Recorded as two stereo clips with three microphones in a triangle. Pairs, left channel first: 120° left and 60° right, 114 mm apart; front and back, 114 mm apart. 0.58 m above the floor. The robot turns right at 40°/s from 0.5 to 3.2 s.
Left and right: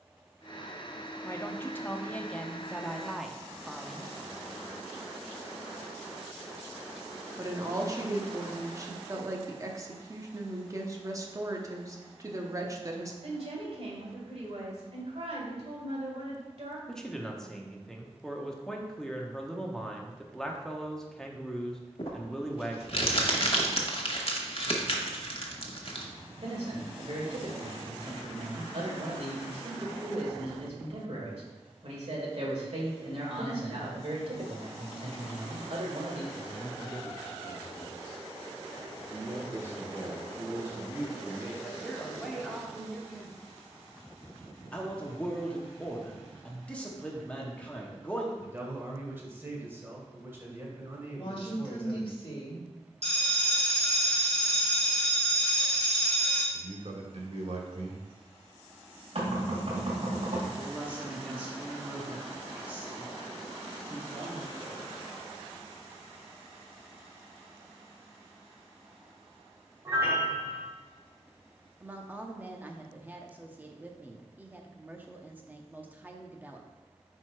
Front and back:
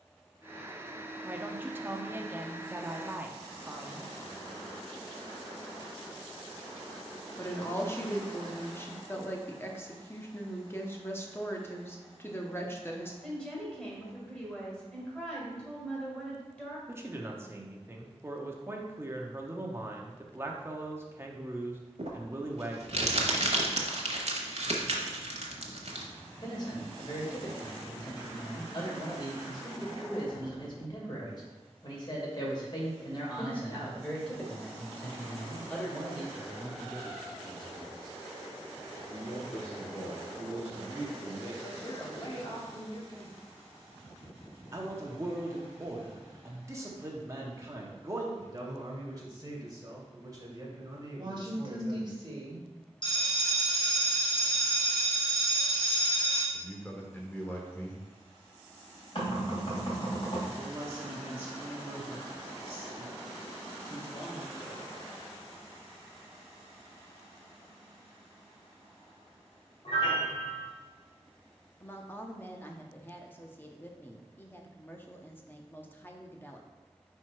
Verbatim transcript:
Why don't you tell me again that I lied, Polly? But in all she did for him, she felt like the executioner who gives restoratives to the wretch that has... Then Jenny came with her pretty ways, and cried and told Mother what a dark... But she did not say anything, for it was quite clear in her little mind that blackfellows, kangaroos, and willy wags were Fencing is very typical of the country man, uttered by the instinctive truisms of his contemporaries. When he said that there was faith in their eyes and out, very typical of the country man, uttered one of the... not the bishop, please, please. The office of God, who was beautiful. You're way off when you can... I want a world in order, a disciplined mankind, going... A double army which has saved itself, but which had yet been unable... Washington, D C You got an envy like me? The lesson against England was Among all the men I have had associated with me, he had a commercial instinct most highly developed.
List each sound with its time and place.
1.2 s a woman speaking: 135° left, 0.6 m; by 4.1 s 150° right, 0.6 m
7.4 s a woman speaking: 45° right, 0.8 m
13.2 s a woman speaking: 80° right, 2 m
16.9 s a man speaking: 165° right, 0.7 m
22.0 s crumpling: 155° left, 1.0 m
26.4 s a man speaking: 45° right, 2.0 m
33.4 s a man speaking: 75° right, 1.9 m
36.3 s a man speaking: 95° left, 0.6 m
39.1 s a man speaking: 5° left, 2.5 m
41.6 s a woman speaking: 30° left, 1.5 m
44.7 s a man speaking: 175° right, 1.0 m
48.4 s a man speaking: 125° right, 1.3 m
51.2 s a woman speaking: 145° left, 1.5 m
53.0 s a bell: 45° right, 2 m
56.5 s a man speaking: 70° right, 1.2 m
59.1 s knocking: 35° right, 2.5 m
60.5 s a woman speaking: 125° right, 0.8 m
64.1 s a man speaking: 40° right, 2.5 m
69.8 s a piano: 5° left, 1.9 m
71.8 s a woman speaking: 20° right, 0.6 m